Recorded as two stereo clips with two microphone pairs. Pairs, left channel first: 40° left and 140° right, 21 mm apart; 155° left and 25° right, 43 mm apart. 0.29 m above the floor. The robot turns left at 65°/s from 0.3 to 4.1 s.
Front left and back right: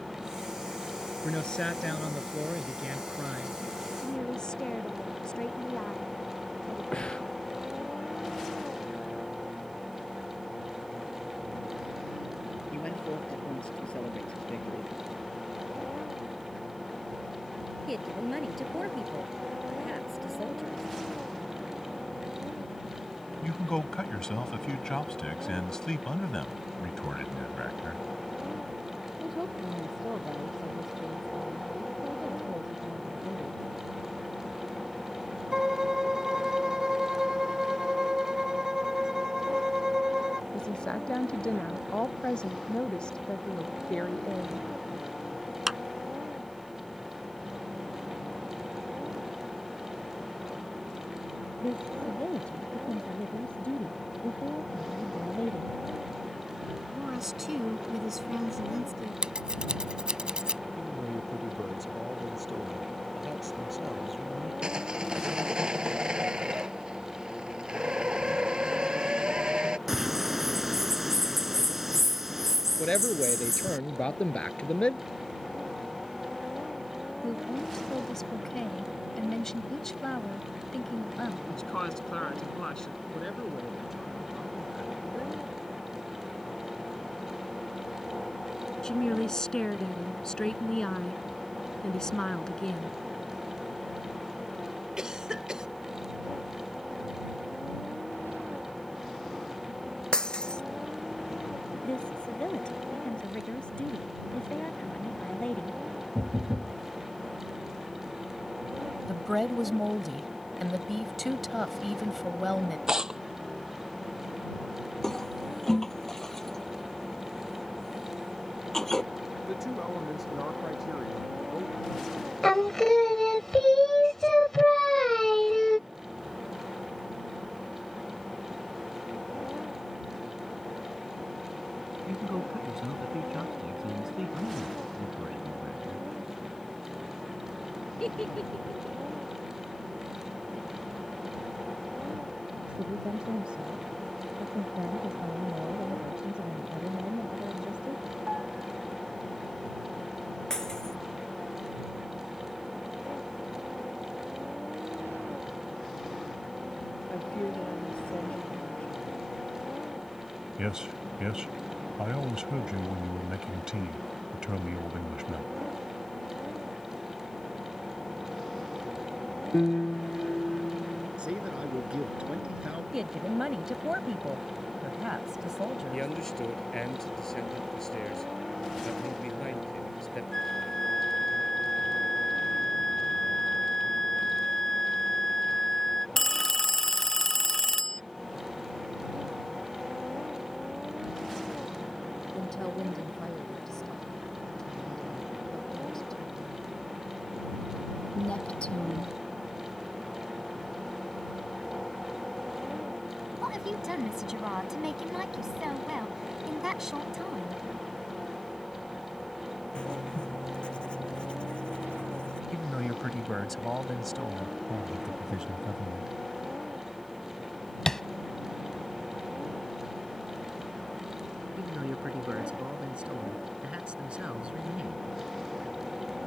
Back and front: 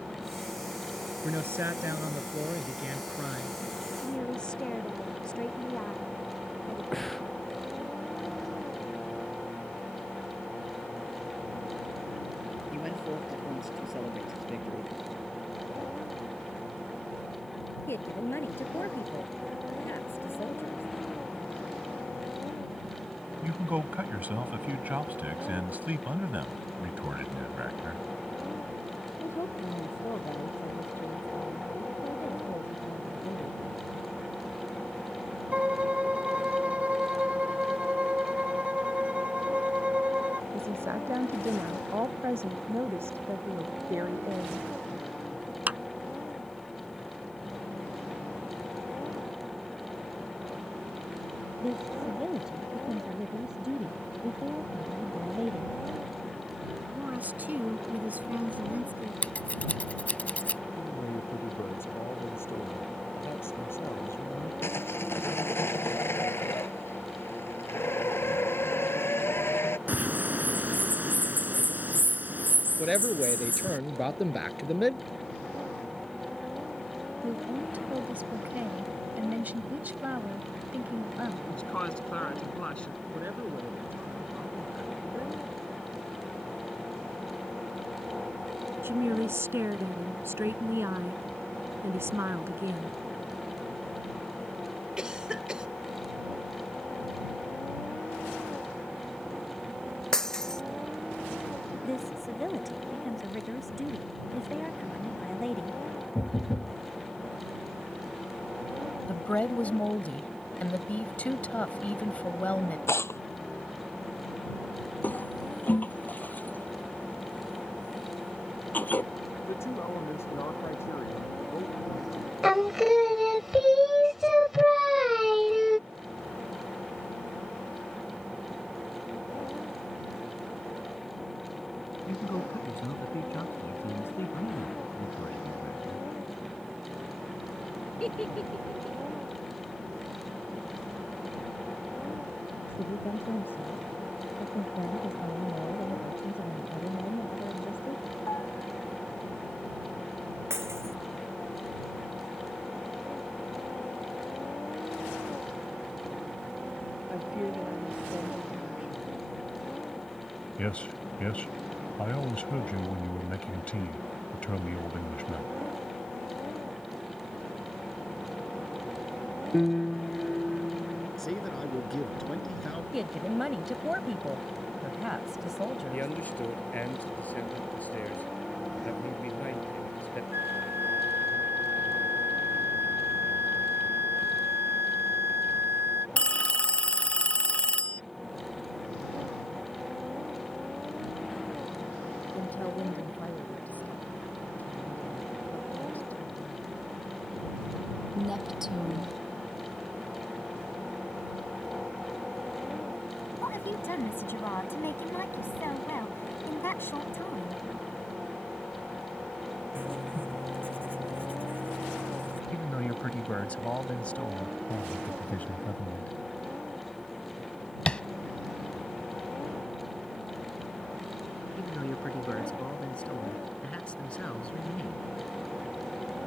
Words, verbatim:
Bruno sat down on the floor and began crying. Nearly stared at him straight in the eye. He went forth at once to celebrate his victory. He had given money to poor people, hats to soldiers. You can go cut yourself a few chopsticks and sleep under them, retorted Ned Ragnar. I hope you don't feel bad for this thing. As he sat down to dinner, all present noticed that he looked very ill. This civility becomes a living's duty before coming or later. Boris, too, with his friend Zelensky. Your pretty birds have all been stolen. The hats themselves Whatever way they turned brought them back to the mid. We'll only hold this bouquet and mention each flower, thinking of us. Which caused Clara to blush at whatever way they turned brought them back to the mid. She merely stared at him straight in the eye, and he smiled again. This civility becomes a rigorous duty if they are accompanied by a lady. The bread was moldy, and the beef too tough even for well-knit. The two elements in our criteria. I'm gonna be so bright. You can go cut yourself a few chopsticks and sleep under them, retorted Ned Ragnar. City comes to himself, but confirmed his own know the relations of any other men that ever existed. I fear that I must go. Yes, yes. I always heard you when you were making tea, returned the old Englishman. Say that I will give twenty pounds. He had given money to poor people, perhaps to soldiers. He understood and descended the stairs. Nothing behind him stepped. Until wind and fire were to stop. Neptune. What have you done, Mister Gerard, to make him like you so well in that short time? Even though your pretty birds have all been stolen, all with the provisional government. Even though your pretty birds have all been stolen, the hats themselves remain.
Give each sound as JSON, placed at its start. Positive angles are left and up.
{"t": 1.2, "sound": "a man speaking", "azimuth_deg": 15}
{"t": 4.0, "sound": "a woman speaking", "azimuth_deg": 95}
{"t": 6.9, "sound": "breathing", "azimuth_deg": 70}
{"t": 12.7, "sound": "a man speaking", "azimuth_deg": 55}
{"t": 17.9, "sound": "a woman speaking", "azimuth_deg": 130}
{"t": 23.4, "sound": "a man speaking", "azimuth_deg": 0}
{"t": 29.2, "sound": "a woman speaking", "azimuth_deg": 140}
{"t": 35.5, "sound": "a violin", "azimuth_deg": -85}
{"t": 40.5, "sound": "a woman speaking", "azimuth_deg": 0}
{"t": 45.7, "sound": "a clap", "azimuth_deg": -75}
{"t": 51.6, "sound": "a woman speaking", "azimuth_deg": 50}
{"t": 56.9, "sound": "a woman speaking", "azimuth_deg": -70}
{"t": 59.2, "sound": "scissors", "azimuth_deg": -160}
{"t": 60.8, "sound": "a man speaking", "azimuth_deg": 135}
{"t": 64.6, "sound": "sawing", "azimuth_deg": 180}
{"t": 69.9, "sound": "a bird", "azimuth_deg": -70}
{"t": 72.8, "sound": "a man speaking", "azimuth_deg": 65}
{"t": 77.2, "sound": "a woman speaking", "azimuth_deg": -15}
{"t": 81.5, "sound": "a woman speaking", "azimuth_deg": 90}
{"t": 83.1, "sound": "a man speaking", "azimuth_deg": -60}
{"t": 88.8, "sound": "a woman speaking", "azimuth_deg": -15}
{"t": 95.0, "sound": "a cough", "azimuth_deg": -95}
{"t": 100.1, "sound": "breaking glass", "azimuth_deg": 75}
{"t": 101.8, "sound": "a woman speaking", "azimuth_deg": 65}
{"t": 106.2, "sound": "knocking", "azimuth_deg": -140}
{"t": 109.1, "sound": "a woman speaking", "azimuth_deg": 130}
{"t": 112.9, "sound": "tearing paper", "azimuth_deg": 160}
{"t": 115.0, "sound": "a toilet flushing", "azimuth_deg": 105}
{"t": 119.4, "sound": "a man speaking", "azimuth_deg": 140}
{"t": 122.4, "sound": "singing", "azimuth_deg": 45}
{"t": 132.1, "sound": "a man speaking", "azimuth_deg": 155}
{"t": 138.0, "sound": "a giggle", "azimuth_deg": 85}
{"t": 142.6, "sound": "a woman speaking", "azimuth_deg": -170}
{"t": 148.3, "sound": "a piano", "azimuth_deg": 165}
{"t": 150.5, "sound": "breaking glass", "azimuth_deg": -25}
{"t": 157.1, "sound": "a woman speaking", "azimuth_deg": 40}
{"t": 160.6, "sound": "a man speaking", "azimuth_deg": -165}
{"t": 169.5, "sound": "a piano", "azimuth_deg": 70}
{"t": 171.2, "sound": "a man speaking", "azimuth_deg": -125}
{"t": 172.9, "sound": "a woman speaking", "azimuth_deg": -100}
{"t": 175.9, "sound": "a man speaking", "azimuth_deg": 105}
{"t": 180.3, "sound": "a flute", "azimuth_deg": -15}
{"t": 186.2, "sound": "a phone ringing", "azimuth_deg": 100}
{"t": 192.3, "sound": "a woman speaking", "azimuth_deg": 105}
{"t": 198.2, "sound": "a woman speaking", "azimuth_deg": 55}
{"t": 203.4, "sound": "a woman speaking", "azimuth_deg": 155}
{"t": 209.8, "sound": "writing", "azimuth_deg": 15}
{"t": 212.5, "sound": "a man speaking", "azimuth_deg": 115}
{"t": 214.7, "sound": "a man speaking", "azimuth_deg": -170}
{"t": 217.9, "sound": "tapping", "azimuth_deg": 95}
{"t": 221.6, "sound": "a man speaking", "azimuth_deg": -145}